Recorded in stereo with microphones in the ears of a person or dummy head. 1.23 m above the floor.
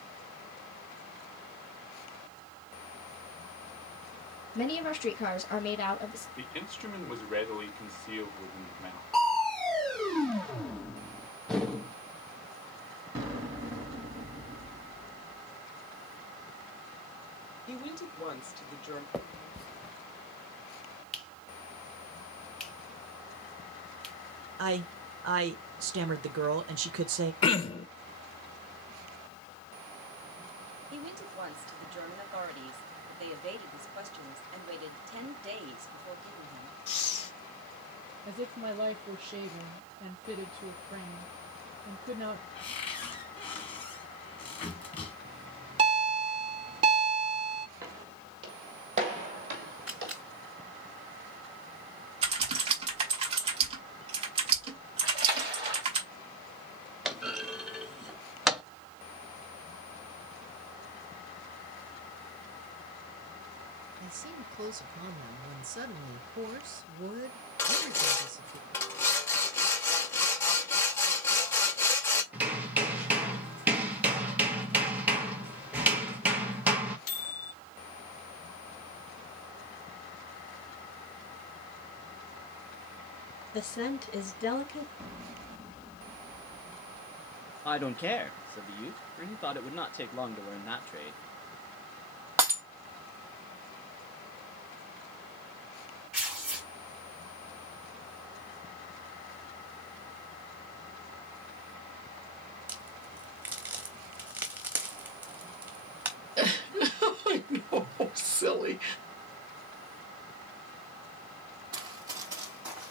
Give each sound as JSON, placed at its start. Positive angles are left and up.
{"t": 4.5, "sound": "a woman speaking", "side_deg": 50, "distance_m": 1.7}
{"t": 6.4, "sound": "a man speaking", "side_deg": 0, "distance_m": 3.0}
{"t": 9.1, "sound": "crushing", "side_deg": 0, "distance_m": 0.7}
{"t": 13.2, "sound": "an explosion", "side_deg": -20, "distance_m": 2.5}
{"t": 17.7, "sound": "a woman speaking", "side_deg": 25, "distance_m": 1.7}
{"t": 19.1, "sound": "a finger snap", "side_deg": 0, "distance_m": 0.6}
{"t": 24.6, "sound": "a man speaking", "side_deg": -90, "distance_m": 0.7}
{"t": 27.4, "sound": "throat clearing", "side_deg": 30, "distance_m": 0.7}
{"t": 30.9, "sound": "a woman speaking", "side_deg": -35, "distance_m": 1.9}
{"t": 36.9, "sound": "breathing", "side_deg": 35, "distance_m": 1.1}
{"t": 38.2, "sound": "a woman speaking", "side_deg": -30, "distance_m": 1.0}
{"t": 42.5, "sound": "a cupboard door", "side_deg": 25, "distance_m": 1.0}
{"t": 45.2, "sound": "a bell", "side_deg": -30, "distance_m": 1.0}
{"t": 47.8, "sound": "footsteps", "side_deg": -15, "distance_m": 1.4}
{"t": 49.9, "sound": "a camera shutter", "side_deg": -5, "distance_m": 3.5}
{"t": 52.2, "sound": "typing on a keyboard", "side_deg": -30, "distance_m": 1.2}
{"t": 55.0, "sound": "a splash", "side_deg": -25, "distance_m": 2.0}
{"t": 57.0, "sound": "a clunk", "side_deg": -5, "distance_m": 0.5}
{"t": 64.0, "sound": "a woman speaking", "side_deg": -50, "distance_m": 0.8}
{"t": 67.6, "sound": "sawing", "side_deg": 15, "distance_m": 0.7}
{"t": 72.3, "sound": "hammering", "side_deg": -10, "distance_m": 1.1}
{"t": 77.1, "sound": "a microwave", "side_deg": 50, "distance_m": 0.8}
{"t": 83.5, "sound": "a woman speaking", "side_deg": 45, "distance_m": 1.6}
{"t": 85.0, "sound": "an explosion", "side_deg": -10, "distance_m": 3.0}
{"t": 87.7, "sound": "a man speaking", "side_deg": 10, "distance_m": 0.8}
{"t": 92.4, "sound": "breaking glass", "side_deg": -20, "distance_m": 1.6}
{"t": 96.1, "sound": "tearing paper", "side_deg": -5, "distance_m": 3.0}
{"t": 102.7, "sound": "a crack", "side_deg": -15, "distance_m": 0.7}
{"t": 106.4, "sound": "a giggle", "side_deg": -25, "distance_m": 2.0}
{"t": 111.7, "sound": "running footsteps", "side_deg": -25, "distance_m": 1.6}